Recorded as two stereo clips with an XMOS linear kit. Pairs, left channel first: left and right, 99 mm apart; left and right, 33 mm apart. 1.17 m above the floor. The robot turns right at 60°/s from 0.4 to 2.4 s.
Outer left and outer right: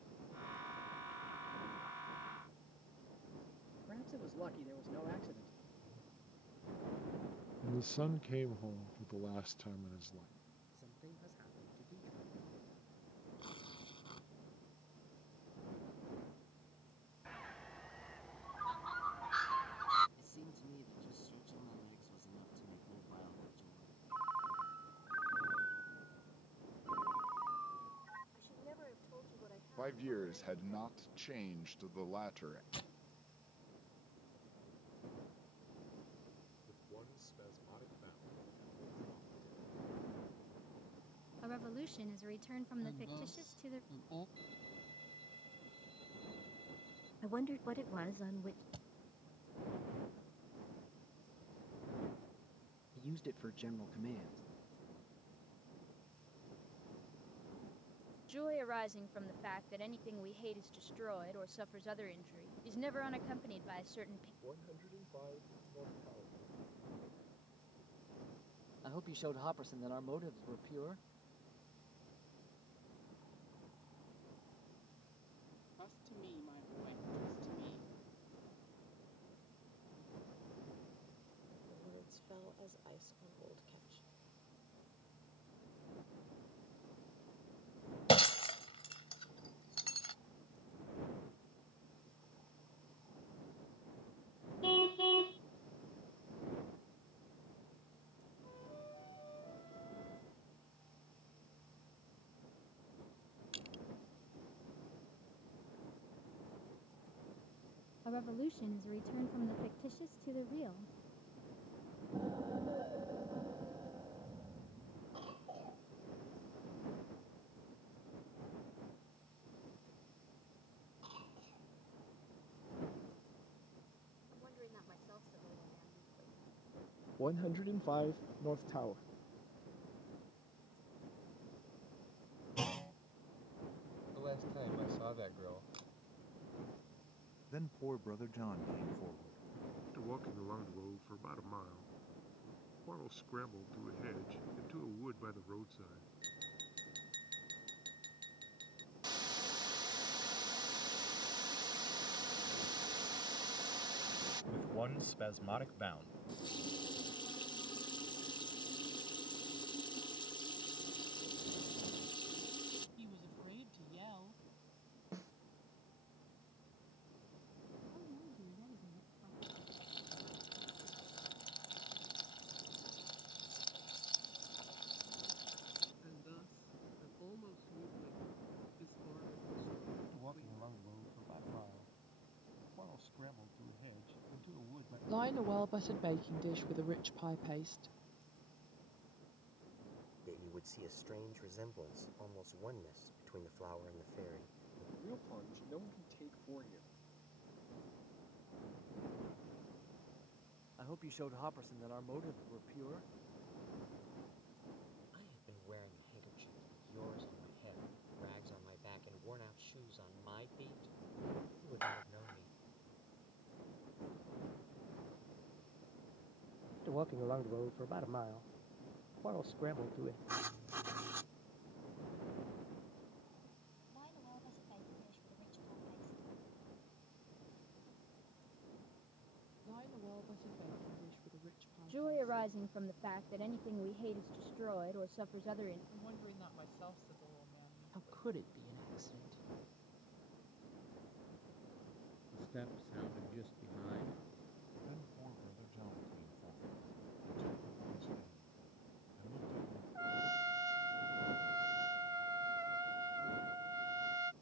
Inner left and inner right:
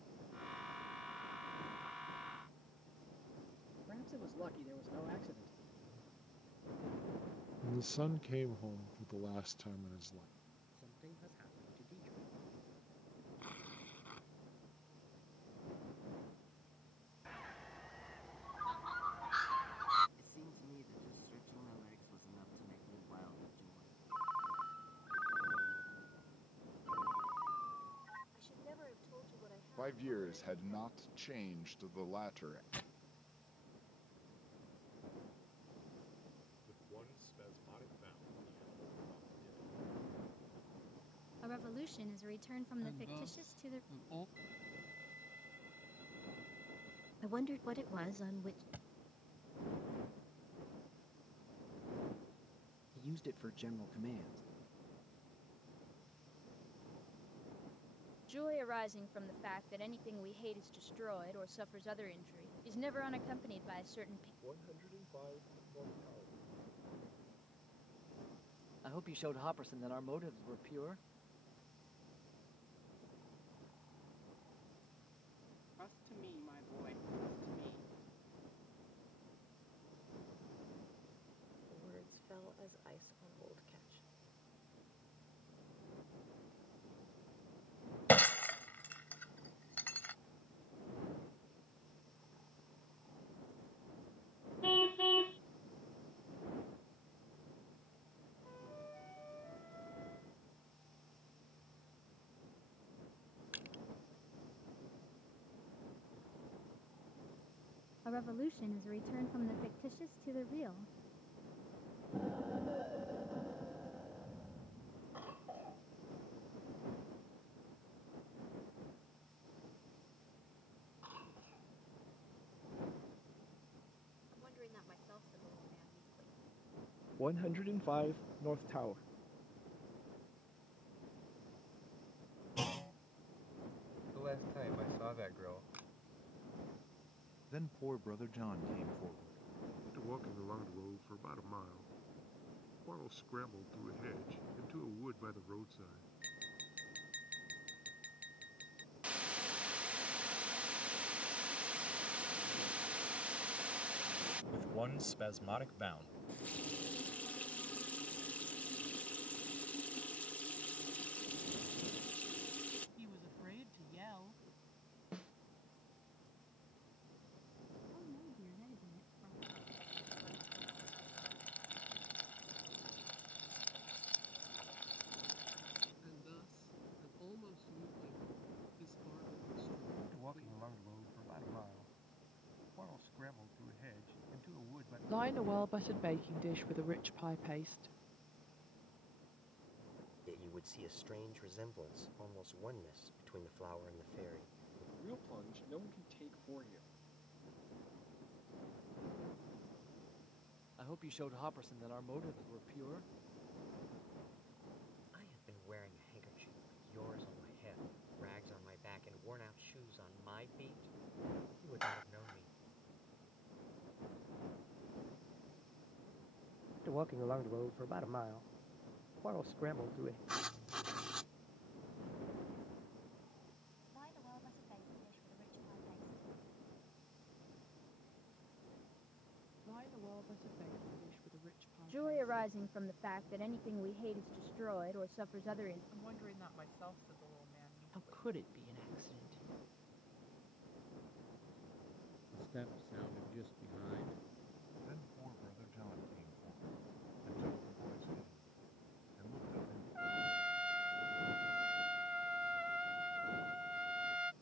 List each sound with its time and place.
3.9 s a man speaking: 5° left (ahead or behind)
5.6 s a whoosh: 55° right (ahead or behind)
7.6 s a man speaking: 10° left (ahead or behind)
10.7 s a woman speaking: 35° right (ahead or behind)
13.4 s tearing paper: 60° left (ahead or behind)
17.2 s a bird: 5° left (ahead or behind)
20.2 s a man speaking: 85° left
24.1 s a ringtone: 20° right (ahead or behind)
28.3 s a woman speaking: 20° left (ahead or behind)
29.8 s a man speaking: 5° right (ahead or behind)
32.7 s tearing paper: 60° left (ahead or behind)
36.7 s a man speaking: 45° left (ahead or behind)
41.4 s a woman speaking: 10° right (ahead or behind)
42.8 s a woman speaking: 50° left (ahead or behind)
44.4 s a violin: 80° right
47.2 s a woman speaking: 20° left (ahead or behind)
48.7 s a thud: 65° right (ahead or behind)
53.0 s a man speaking: 10° left (ahead or behind)
58.3 s a woman speaking: 5° right (ahead or behind)
64.4 s a man speaking: 25° right (ahead or behind)
68.8 s a man speaking: 50° right (ahead or behind)
75.8 s a woman speaking: 75° left (ahead or behind)
81.7 s a woman speaking: 75° right (ahead or behind)
88.1 s breaking glass: 80° left
94.6 s a car horn: 60° left (ahead or behind)
98.4 s a flute: 70° left (ahead or behind)
103.5 s crushing: 85° right
108.0 s a woman speaking: 75° left (ahead or behind)
112.1 s an explosion: 45° right (ahead or behind)
115.1 s a cough: 85° right
121.0 s a cough: 80° right
124.3 s a woman speaking: 35° right (ahead or behind)
127.2 s a man speaking: 45° left (ahead or behind)
132.6 s a clunk: 5° left (ahead or behind)
134.2 s a man speaking: 65° right (ahead or behind)
135.7 s a camera shutter: 65° right (ahead or behind)
137.5 s a man speaking: 25° left (ahead or behind)
139.8 s a man speaking: 5° left (ahead or behind)
146.2 s tapping: 50° right (ahead or behind)
149.0 s a hiss: 45° right (ahead or behind)
154.5 s a man speaking: 15° left (ahead or behind)
156.3 s a running tap: 50° left (ahead or behind)
163.0 s a woman speaking: 70° right (ahead or behind)
165.1 s a snare drum: 35° right (ahead or behind)
167.9 s a woman speaking: 50° right (ahead or behind)
169.4 s frying: 60° left (ahead or behind)
176.0 s a woman speaking: 20° left (ahead or behind)
180.0 s a man speaking: 85° right
185.1 s a woman speaking: 55° right (ahead or behind)
190.3 s a man speaking: 30° right (ahead or behind)
195.0 s a man speaking: 35° left (ahead or behind)
200.8 s a man speaking: 25° right (ahead or behind)
205.1 s a man speaking: 65° right (ahead or behind)
211.8 s a clap: 20° left (ahead or behind)
216.8 s a man speaking: 65° right (ahead or behind)
220.3 s writing: 25° right (ahead or behind)
223.9 s a woman speaking: 80° left
229.7 s a woman speaking: 60° right (ahead or behind)
231.9 s a woman speaking: 65° right (ahead or behind)
235.9 s a woman speaking: 75° left (ahead or behind)
237.9 s a woman speaking: 45° right (ahead or behind)
242.3 s a man speaking: centre (ahead or behind)
244.9 s a man speaking: 90° right
249.9 s a trumpet: 35° right (ahead or behind)